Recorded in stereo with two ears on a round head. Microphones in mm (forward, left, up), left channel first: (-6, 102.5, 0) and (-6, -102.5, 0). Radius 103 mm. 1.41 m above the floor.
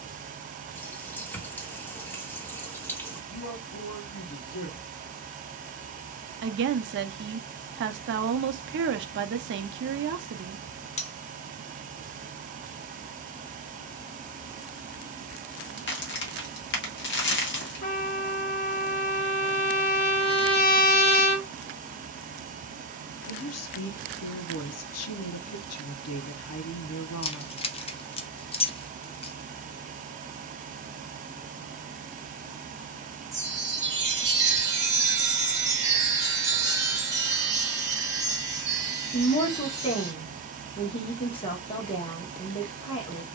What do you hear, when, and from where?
0.8 s a running tap: 10° left (ahead or behind), 1.1 m
3.3 s a man speaking: 75° left (ahead or behind), 1.2 m
6.4 s a woman speaking: 50° right (ahead or behind), 0.7 m
11.0 s cutlery clinking: 30° left (ahead or behind), 0.6 m
15.8 s a crack: 50° left (ahead or behind), 1.1 m
17.8 s a trumpet: 40° left (ahead or behind), 1.6 m
23.3 s a woman speaking: 70° left (ahead or behind), 0.8 m
27.2 s keys jangling: 25° left (ahead or behind), 0.5 m
33.3 s a chime: 15° right (ahead or behind), 1.6 m
39.1 s a woman speaking: 25° left (ahead or behind), 1.5 m